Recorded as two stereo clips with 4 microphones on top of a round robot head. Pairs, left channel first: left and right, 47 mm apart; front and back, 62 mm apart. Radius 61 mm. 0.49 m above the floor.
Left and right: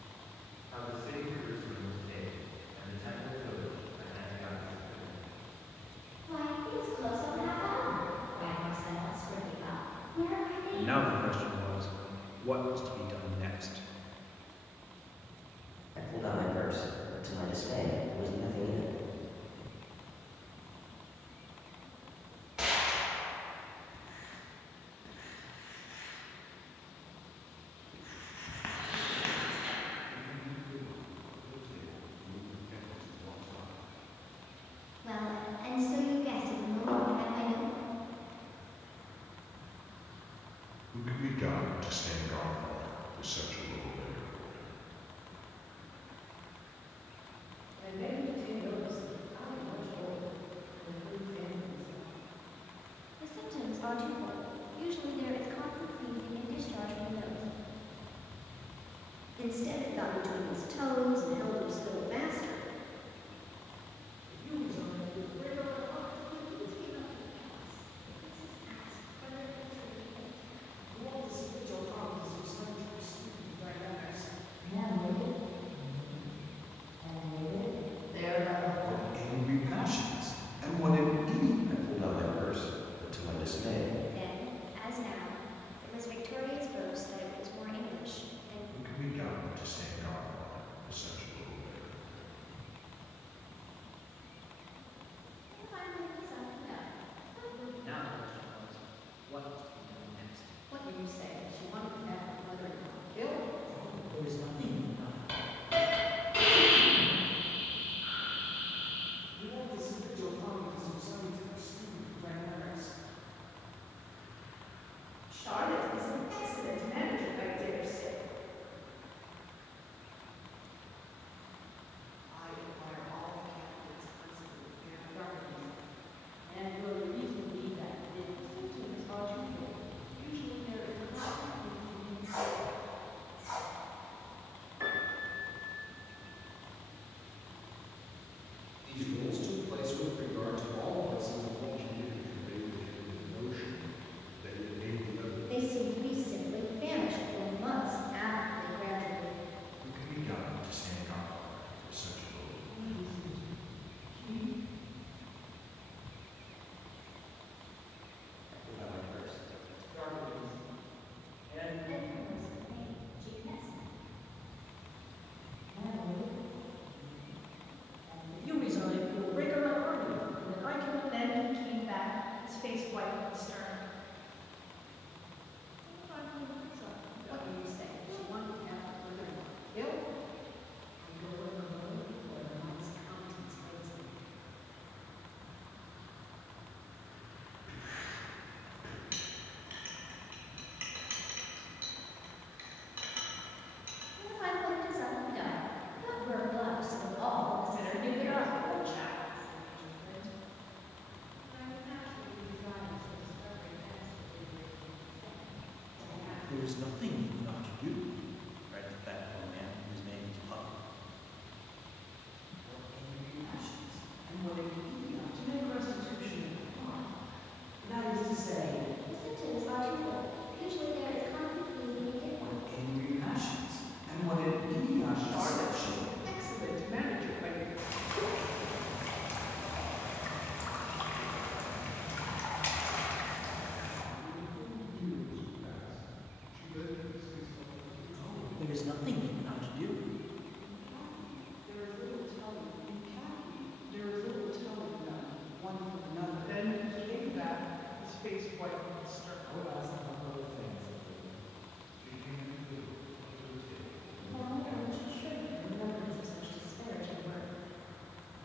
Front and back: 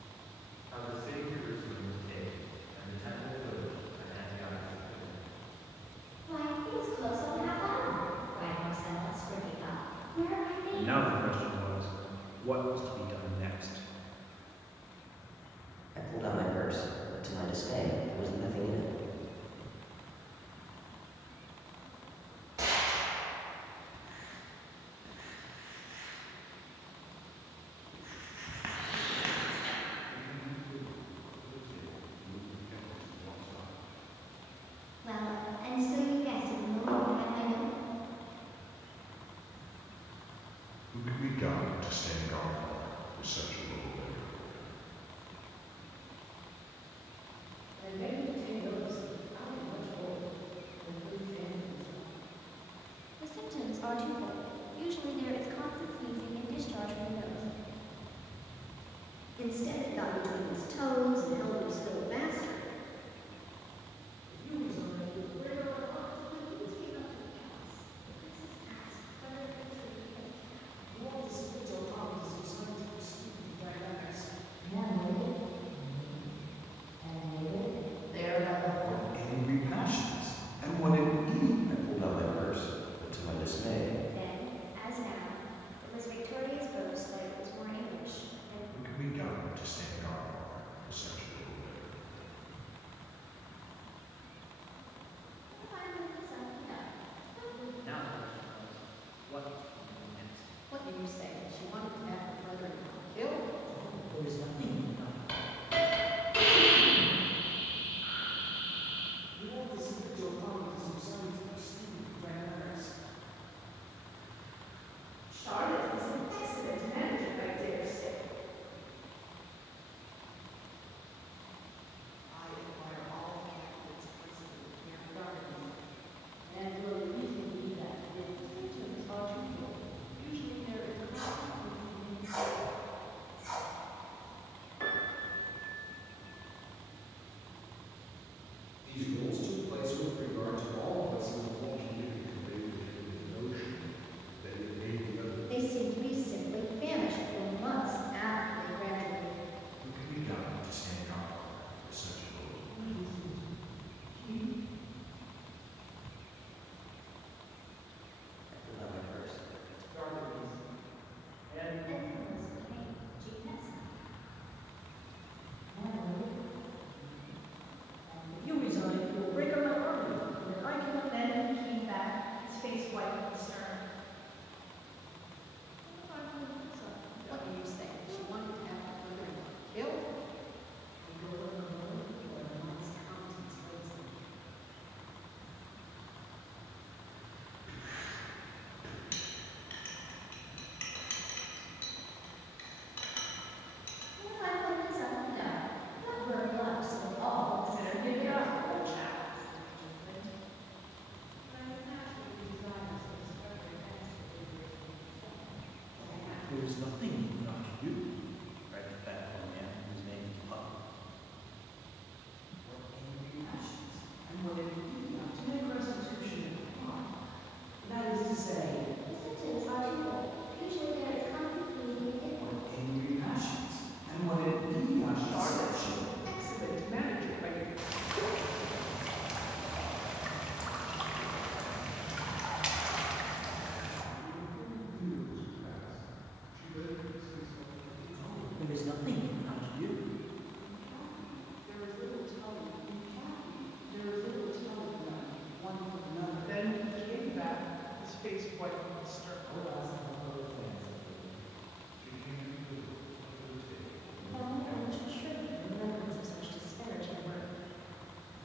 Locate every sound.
0.7 s a man speaking: 95° left, 1.9 m; by 5.3 s 115° left, 4 m
6.3 s a woman speaking: 80° left, 1.6 m
10.7 s a man speaking: 170° left, 0.7 m
15.9 s a man speaking: 70° left, 1.4 m
22.6 s a gunshot: 170° right, 0.9 m
23.9 s writing: 130° left, 0.6 m
28.8 s laughter: 75° right, 1.3 m
30.1 s a man speaking: 40° left, 0.7 m
35.0 s a woman speaking: 140° left, 1.1 m
36.9 s a thud: 85° left, 1.5 m
40.9 s a man speaking: 10° right, 0.7 m
47.8 s a woman speaking: 140° left, 1.7 m
53.2 s a woman speaking: 85° left, 0.7 m
59.4 s a woman speaking: 25° right, 0.7 m
64.3 s a man speaking: straight behind, 1.7 m
66.2 s a woman speaking: 135° right, 1.3 m
70.9 s a man speaking: 145° left, 1.7 m
74.6 s a woman speaking: 70° left, 1.6 m
78.8 s a man speaking: 25° right, 0.8 m
81.7 s a man speaking: 25° left, 0.9 m
84.1 s a woman speaking: 170° left, 0.9 m
88.7 s a man speaking: 50° left, 1.1 m
95.5 s a woman speaking: 150° left, 1.5 m
97.7 s a man speaking: 20° left, 0.8 m
100.7 s a woman speaking: 60° left, 0.9 m
103.7 s a man speaking: 45° left, 1.0 m
105.3 s a hiss: 50° left, 1.4 m
109.4 s a man speaking: 110° left, 1.0 m
115.3 s a woman speaking: 160° left, 1.6 m
122.3 s a woman speaking: 65° left, 1.1 m
125.1 s a man speaking: 165° left, 1.0 m
128.4 s a woman speaking: 125° left, 1.0 m
131.1 s tape being pulled: 80° left, 1.2 m
134.8 s a piano: 55° right, 0.8 m
138.8 s a man speaking: 175° right, 1.7 m
141.8 s a man speaking: straight behind, 1.0 m
145.5 s a woman speaking: 60° right, 1.0 m
149.8 s a man speaking: 150° right, 1.2 m
152.7 s a woman speaking: 150° left, 1.2 m
158.5 s a man speaking: 70° right, 0.8 m
159.9 s a man speaking: 125° left, 1.6 m
161.8 s a woman speaking: 70° left, 2.0 m
165.7 s a woman speaking: 145° left, 1.6 m
168.3 s a man speaking: 10° left, 0.8 m
171.1 s a woman speaking: 175° left, 0.8 m
175.8 s a woman speaking: 75° right, 0.8 m
177.3 s a woman speaking: 90° left, 0.9 m
181.0 s a woman speaking: 140° right, 1.1 m
187.7 s writing: 115° left, 1.2 m
189.1 s a clink: 55° right, 0.6 m
194.2 s a woman speaking: 165° left, 1.6 m
197.7 s a woman speaking: 140° left, 1.1 m
201.5 s a woman speaking: 155° left, 1.8 m
206.0 s a man speaking: 160° right, 0.7 m
212.7 s a man speaking: 150° right, 1.3 m
215.3 s a woman speaking: 165° left, 1.9 m
219.1 s a woman speaking: 160° right, 1.3 m
222.4 s a man speaking: 165° left, 1.7 m
225.2 s a woman speaking: 45° right, 0.7 m
227.8 s a bird: 110° left, 0.6 m
234.1 s a man speaking: 170° left, 1.5 m
238.1 s a man speaking: 165° left, 0.8 m
240.6 s a woman speaking: 100° left, 1.8 m
242.9 s a woman speaking: 170° right, 1.2 m
246.5 s a woman speaking: 75° left, 1.1 m
249.4 s a man speaking: 160° right, 0.8 m
252.0 s a man speaking: 135° left, 1.7 m
254.2 s a woman speaking: 95° left, 1.2 m